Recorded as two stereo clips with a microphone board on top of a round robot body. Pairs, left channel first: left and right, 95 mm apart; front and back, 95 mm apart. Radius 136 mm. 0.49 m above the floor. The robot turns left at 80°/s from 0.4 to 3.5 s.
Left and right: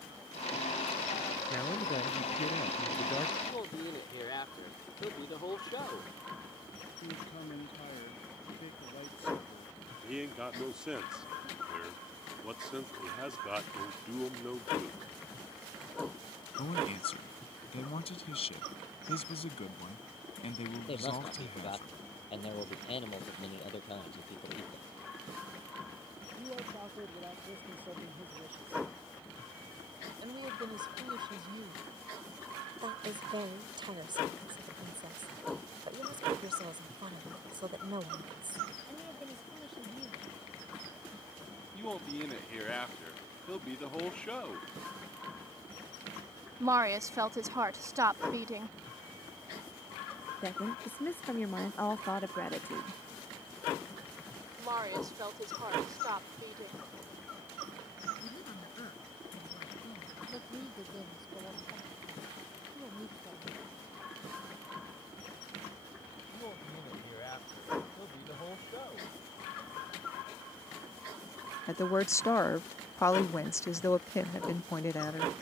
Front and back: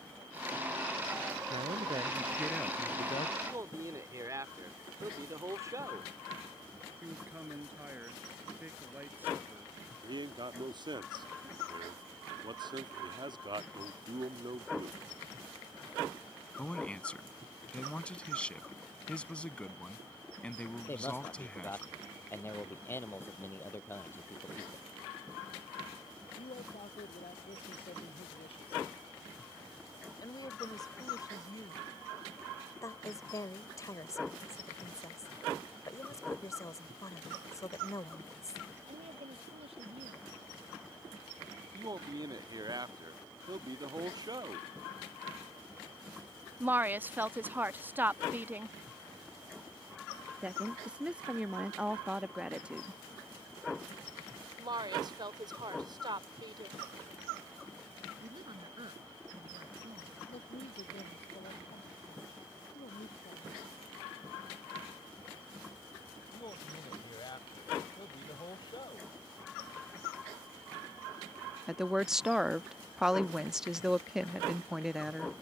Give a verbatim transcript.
Now in the bed, you can get out. The dog won't be in it hereafter. He'll be the whole show. He's coming tired. Take the light super. He ain't got no sense. What sense he has got will do him no good. Owen answered. They wanted his ship. His was a good one, and they were resolved to have it. And there will be animals of many other kinds if people eat them. He has offered without first consulting his wishes. And we have been as foolish as you. That is very tiresome, said the princess. But you must put yourselves in front of me so that no one can see. And we have been as foolish as you. He won't be in it hereafter. He'll be the whole show. Marius felt his heart stop beating. Second, dismiss from your mind all thought of gratitude. Marius felt his heart stop beating. We live on the earth. Let's leave the games for us. We will meet them. You won't be in it hereafter. He'll be the whole show. At the word starved, Polly winced as though a pin had been pointed at her.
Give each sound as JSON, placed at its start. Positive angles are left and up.
{"t": 1.5, "sound": "a man speaking", "azimuth_deg": 165}
{"t": 3.4, "sound": "a man speaking", "azimuth_deg": 135}
{"t": 7.0, "sound": "a man speaking", "azimuth_deg": 110}
{"t": 10.0, "sound": "a man speaking", "azimuth_deg": -170}
{"t": 16.6, "sound": "a man speaking", "azimuth_deg": 80}
{"t": 20.9, "sound": "a man speaking", "azimuth_deg": 65}
{"t": 26.4, "sound": "a man speaking", "azimuth_deg": -20}
{"t": 30.2, "sound": "a woman speaking", "azimuth_deg": -50}
{"t": 32.8, "sound": "a woman speaking", "azimuth_deg": -55}
{"t": 38.9, "sound": "a woman speaking", "azimuth_deg": 180}
{"t": 41.7, "sound": "a man speaking", "azimuth_deg": 165}
{"t": 46.6, "sound": "a woman speaking", "azimuth_deg": -125}
{"t": 50.4, "sound": "a woman speaking", "azimuth_deg": 120}
{"t": 54.6, "sound": "a woman speaking", "azimuth_deg": -140}
{"t": 58.2, "sound": "a woman speaking", "azimuth_deg": 140}
{"t": 60.3, "sound": "a woman speaking", "azimuth_deg": 0}
{"t": 66.3, "sound": "a man speaking", "azimuth_deg": 40}
{"t": 71.7, "sound": "a woman speaking", "azimuth_deg": 100}